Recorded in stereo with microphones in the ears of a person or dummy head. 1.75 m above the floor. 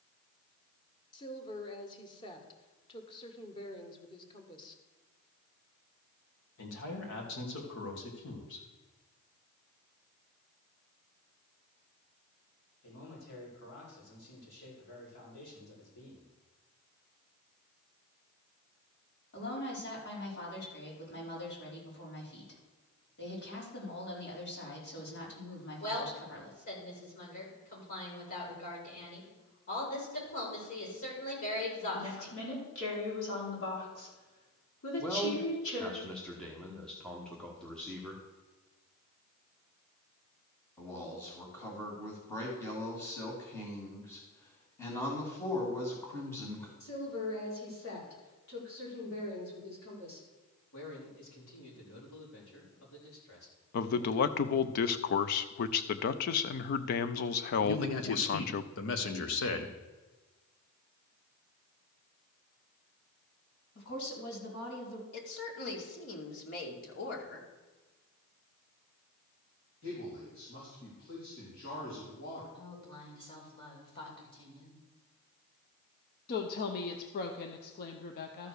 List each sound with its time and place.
1.1 s a woman speaking: 25° left (ahead or behind), 1.6 m
6.6 s a man speaking: 80° left, 2.5 m
12.8 s a man speaking: 70° left (ahead or behind), 4.5 m
19.3 s a woman speaking: 80° left, 4.5 m
25.8 s a woman speaking: 55° left (ahead or behind), 5 m
31.9 s a woman speaking: 85° left, 4.5 m
35.0 s a man speaking: 5° left (ahead or behind), 1.1 m
40.8 s a man speaking: 20° left (ahead or behind), 3 m
46.8 s a woman speaking: 70° left (ahead or behind), 5.5 m
50.7 s a man speaking: 85° left, 4.5 m
53.7 s a man speaking: 50° left (ahead or behind), 0.7 m
57.6 s a man speaking: 80° left, 1.2 m
63.8 s a woman speaking: 75° left (ahead or behind), 3.5 m
65.1 s a woman speaking: 65° left (ahead or behind), 2.5 m
69.8 s a man speaking: 80° left, 4 m
72.5 s a woman speaking: 30° left (ahead or behind), 3 m
76.3 s a woman speaking: 55° left (ahead or behind), 0.9 m